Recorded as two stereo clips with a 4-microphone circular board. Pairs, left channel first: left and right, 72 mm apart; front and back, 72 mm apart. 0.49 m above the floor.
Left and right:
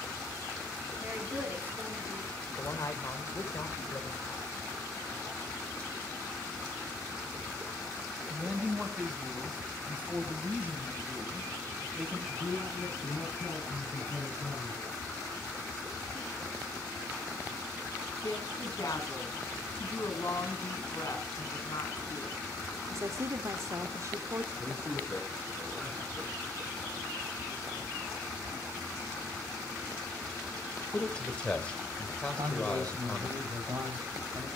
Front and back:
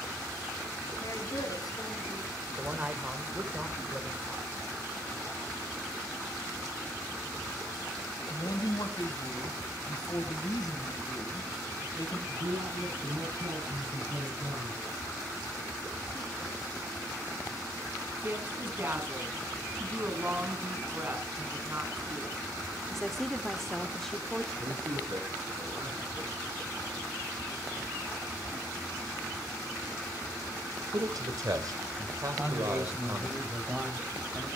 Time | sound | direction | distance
1.0 | a woman speaking | 25° right | 3.5 m
2.6 | a man speaking | 120° left | 2 m
8.3 | a man speaking | 25° right | 4 m
12.3 | a man speaking | 135° left | 7 m
18.2 | a woman speaking | 125° left | 4.5 m
22.9 | a woman speaking | 85° right | 0.9 m
24.6 | a man speaking | 160° left | 5.5 m
30.9 | a man speaking | 160° left | 2.5 m
32.4 | a man speaking | 110° right | 3.5 m